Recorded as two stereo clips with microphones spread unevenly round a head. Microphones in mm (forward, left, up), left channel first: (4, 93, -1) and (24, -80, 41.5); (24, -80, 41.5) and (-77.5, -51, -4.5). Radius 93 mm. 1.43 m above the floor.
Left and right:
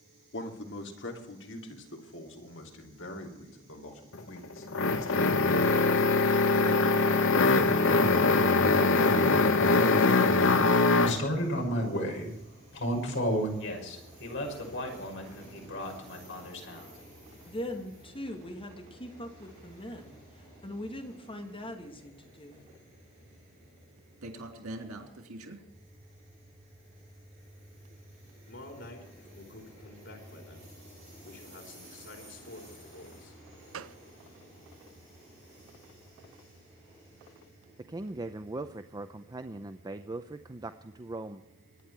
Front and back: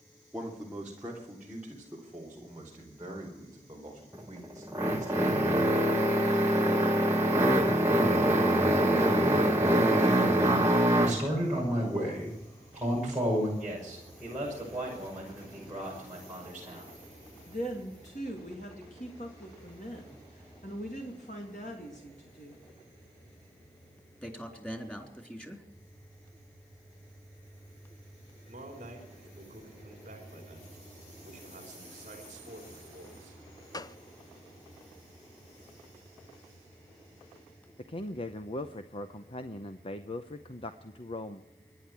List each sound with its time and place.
0.3 s a man speaking: 75° left, 2.5 m; by 5.1 s 90° left, 5.5 m
4.1 s a drill: 85° left, 1.4 m
10.9 s a man speaking: 80° left, 6.5 m
13.6 s a man speaking: 80° left, 6 m
17.5 s a woman speaking: 35° left, 2 m
24.2 s a man speaking: 95° right, 3.5 m
28.5 s a man speaking: 120° left, 3.5 m
33.7 s a gunshot: 75° right, 0.7 m
37.8 s a man speaking: 20° right, 0.7 m